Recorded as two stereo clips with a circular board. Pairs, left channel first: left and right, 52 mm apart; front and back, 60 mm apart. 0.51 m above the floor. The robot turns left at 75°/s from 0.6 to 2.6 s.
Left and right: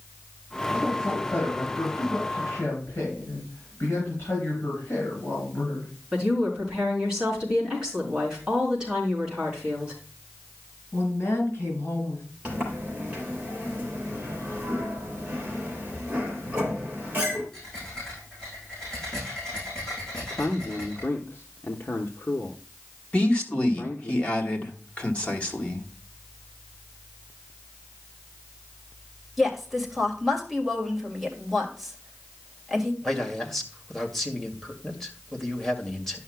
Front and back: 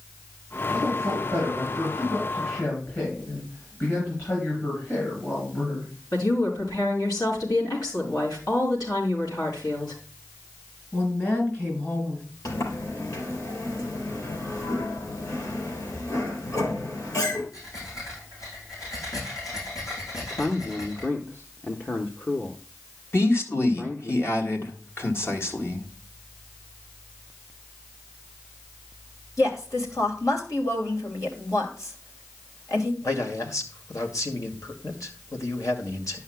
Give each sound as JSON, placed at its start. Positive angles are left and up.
{"t": 0.7, "sound": "a man speaking", "azimuth_deg": 180, "distance_m": 7.0}
{"t": 6.1, "sound": "a woman speaking", "azimuth_deg": -15, "distance_m": 4.5}
{"t": 10.9, "sound": "a woman speaking", "azimuth_deg": 45, "distance_m": 5.5}
{"t": 12.4, "sound": "a sliding door", "azimuth_deg": -25, "distance_m": 3.5}
{"t": 17.5, "sound": "breathing", "azimuth_deg": 15, "distance_m": 6.0}
{"t": 20.2, "sound": "a man speaking", "azimuth_deg": 45, "distance_m": 1.1}
{"t": 23.1, "sound": "a man speaking", "azimuth_deg": 25, "distance_m": 1.9}
{"t": 29.4, "sound": "a woman speaking", "azimuth_deg": -5, "distance_m": 2.5}
{"t": 33.0, "sound": "a man speaking", "azimuth_deg": 5, "distance_m": 1.9}